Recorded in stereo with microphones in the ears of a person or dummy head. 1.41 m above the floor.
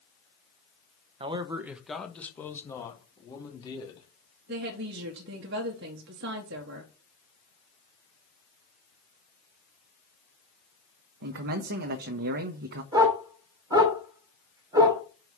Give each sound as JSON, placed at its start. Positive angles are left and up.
{"t": 1.2, "sound": "a man speaking", "side_deg": -35, "distance_m": 0.6}
{"t": 4.5, "sound": "a woman speaking", "side_deg": -60, "distance_m": 0.8}
{"t": 11.2, "sound": "a man speaking", "side_deg": -55, "distance_m": 0.7}
{"t": 12.9, "sound": "a dog barking", "side_deg": -15, "distance_m": 1.2}